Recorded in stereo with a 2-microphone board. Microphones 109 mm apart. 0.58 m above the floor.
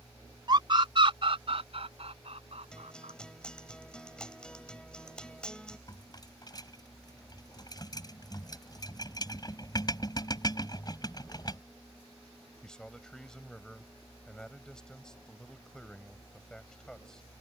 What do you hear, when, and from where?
0.5 s a scream: 45° right (ahead or behind); by 3.1 s 75° right (ahead or behind)
2.7 s a guitar: 10° left (ahead or behind)
5.9 s a rattle: 40° left (ahead or behind)
12.6 s a man speaking: 5° left (ahead or behind)